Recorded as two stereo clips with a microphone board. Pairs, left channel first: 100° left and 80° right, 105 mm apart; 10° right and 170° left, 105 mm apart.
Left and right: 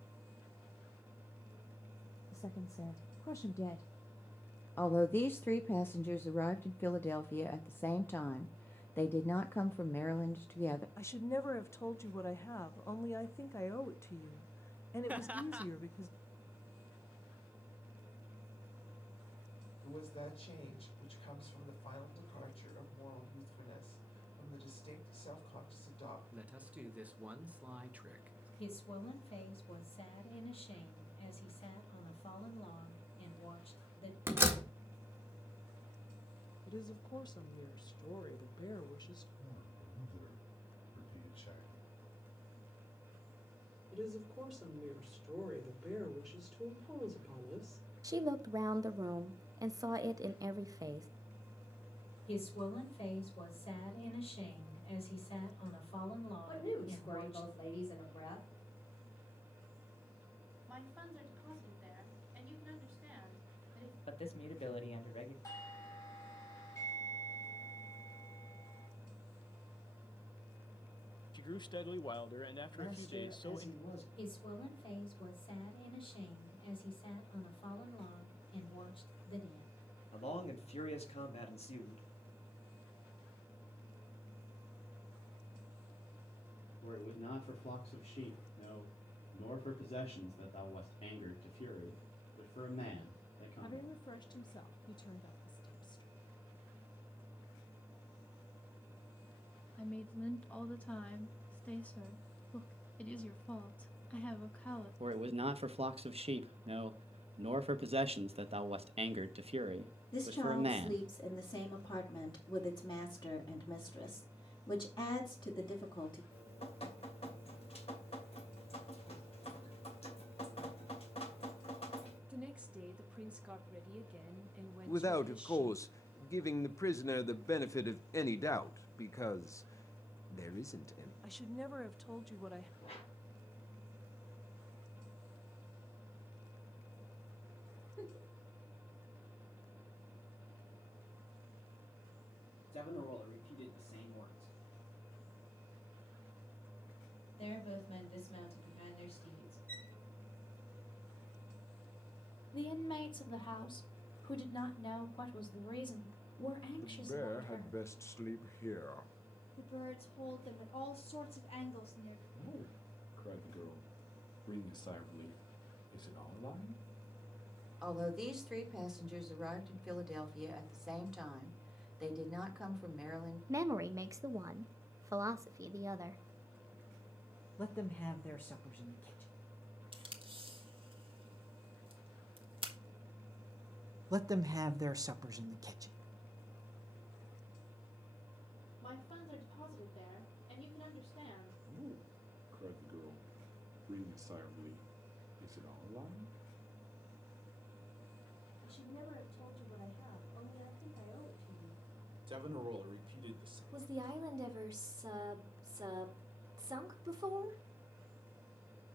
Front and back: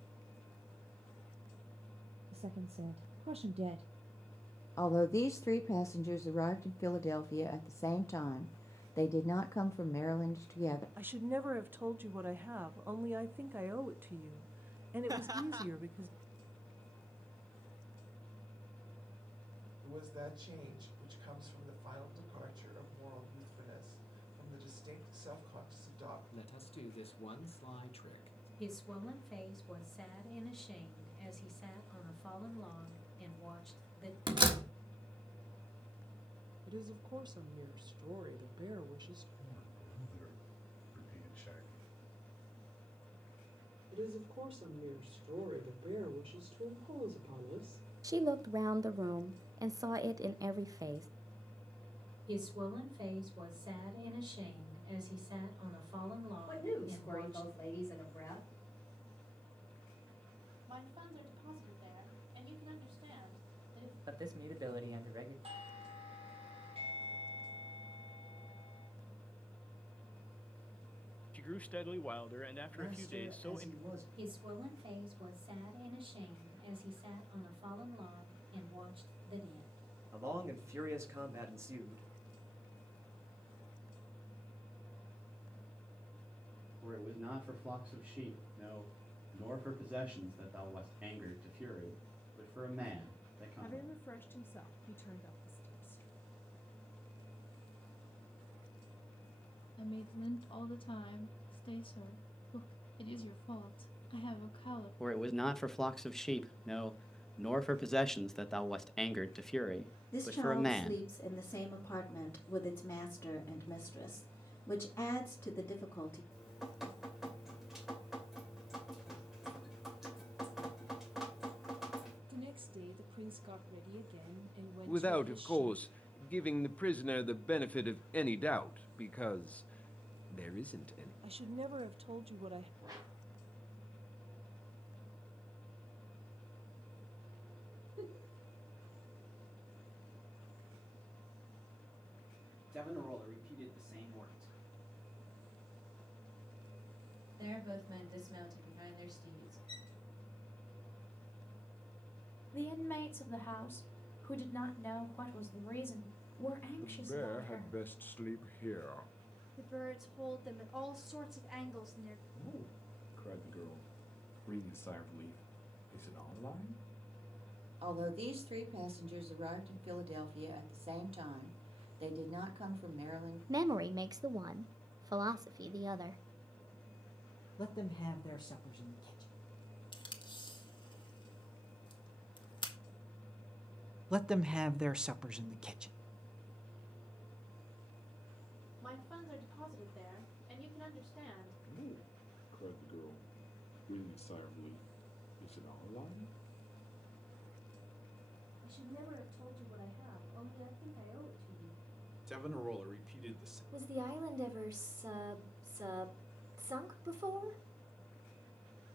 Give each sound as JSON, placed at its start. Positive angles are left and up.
{"t": 2.3, "sound": "a woman speaking", "azimuth_deg": 160, "distance_m": 0.5}
{"t": 4.8, "sound": "a woman speaking", "azimuth_deg": 40, "distance_m": 0.5}
{"t": 11.0, "sound": "a woman speaking", "azimuth_deg": 120, "distance_m": 0.6}
{"t": 15.1, "sound": "laughter", "azimuth_deg": -145, "distance_m": 0.7}
{"t": 19.8, "sound": "a woman speaking", "azimuth_deg": 125, "distance_m": 4.5}
{"t": 26.3, "sound": "a man speaking", "azimuth_deg": -5, "distance_m": 1.2}
{"t": 28.6, "sound": "a woman speaking", "azimuth_deg": 75, "distance_m": 1.9}
{"t": 34.3, "sound": "a door slam", "azimuth_deg": -145, "distance_m": 1.5}
{"t": 36.7, "sound": "a woman speaking", "azimuth_deg": 135, "distance_m": 1.0}
{"t": 39.4, "sound": "a man speaking", "azimuth_deg": 70, "distance_m": 4.0}
{"t": 43.9, "sound": "a woman speaking", "azimuth_deg": -165, "distance_m": 3.5}
{"t": 48.0, "sound": "a woman speaking", "azimuth_deg": -130, "distance_m": 0.8}
{"t": 52.3, "sound": "a woman speaking", "azimuth_deg": 125, "distance_m": 4.0}
{"t": 56.5, "sound": "a woman speaking", "azimuth_deg": 50, "distance_m": 2.5}
{"t": 60.7, "sound": "a woman speaking", "azimuth_deg": -160, "distance_m": 3.5}
{"t": 64.1, "sound": "a man speaking", "azimuth_deg": 120, "distance_m": 1.3}
{"t": 65.4, "sound": "a doorbell", "azimuth_deg": 160, "distance_m": 2.5}
{"t": 71.3, "sound": "a man speaking", "azimuth_deg": 65, "distance_m": 0.5}
{"t": 72.7, "sound": "a man speaking", "azimuth_deg": 105, "distance_m": 2.5}
{"t": 74.2, "sound": "a woman speaking", "azimuth_deg": 135, "distance_m": 2.5}
{"t": 80.1, "sound": "a man speaking", "azimuth_deg": 105, "distance_m": 1.8}
{"t": 86.8, "sound": "a man speaking", "azimuth_deg": 95, "distance_m": 2.0}
{"t": 93.6, "sound": "a woman speaking", "azimuth_deg": 55, "distance_m": 0.7}
{"t": 99.8, "sound": "a woman speaking", "azimuth_deg": 25, "distance_m": 0.9}
{"t": 105.0, "sound": "a man speaking", "azimuth_deg": -95, "distance_m": 0.9}
{"t": 110.1, "sound": "a woman speaking", "azimuth_deg": 55, "distance_m": 2.5}
{"t": 116.3, "sound": "dripping", "azimuth_deg": 85, "distance_m": 2.5}
{"t": 122.3, "sound": "a woman speaking", "azimuth_deg": -155, "distance_m": 1.3}
{"t": 124.9, "sound": "a man speaking", "azimuth_deg": 60, "distance_m": 0.5}
{"t": 131.2, "sound": "a woman speaking", "azimuth_deg": -170, "distance_m": 0.5}
{"t": 132.8, "sound": "a whoosh", "azimuth_deg": 120, "distance_m": 3.0}
{"t": 138.0, "sound": "a giggle", "azimuth_deg": 170, "distance_m": 3.0}
{"t": 142.7, "sound": "a man speaking", "azimuth_deg": 90, "distance_m": 3.0}
{"t": 147.4, "sound": "a woman speaking", "azimuth_deg": 120, "distance_m": 4.5}
{"t": 149.7, "sound": "a violin", "azimuth_deg": 170, "distance_m": 3.0}
{"t": 152.5, "sound": "a woman speaking", "azimuth_deg": 60, "distance_m": 1.8}
{"t": 156.8, "sound": "a man speaking", "azimuth_deg": 50, "distance_m": 0.8}
{"t": 159.6, "sound": "a woman speaking", "azimuth_deg": 85, "distance_m": 2.0}
{"t": 162.3, "sound": "a man speaking", "azimuth_deg": 55, "distance_m": 1.8}
{"t": 167.8, "sound": "a woman speaking", "azimuth_deg": -165, "distance_m": 2.0}
{"t": 173.5, "sound": "a woman speaking", "azimuth_deg": -135, "distance_m": 0.7}
{"t": 177.6, "sound": "a man speaking", "azimuth_deg": 30, "distance_m": 1.1}
{"t": 179.9, "sound": "tape being pulled", "azimuth_deg": -50, "distance_m": 1.2}
{"t": 184.1, "sound": "a man speaking", "azimuth_deg": -110, "distance_m": 0.7}
{"t": 188.8, "sound": "a woman speaking", "azimuth_deg": 80, "distance_m": 3.0}
{"t": 191.7, "sound": "a man speaking", "azimuth_deg": -20, "distance_m": 1.7}
{"t": 198.6, "sound": "a woman speaking", "azimuth_deg": 130, "distance_m": 2.5}
{"t": 202.3, "sound": "a man speaking", "azimuth_deg": -105, "distance_m": 1.5}
{"t": 203.7, "sound": "a woman speaking", "azimuth_deg": -135, "distance_m": 1.8}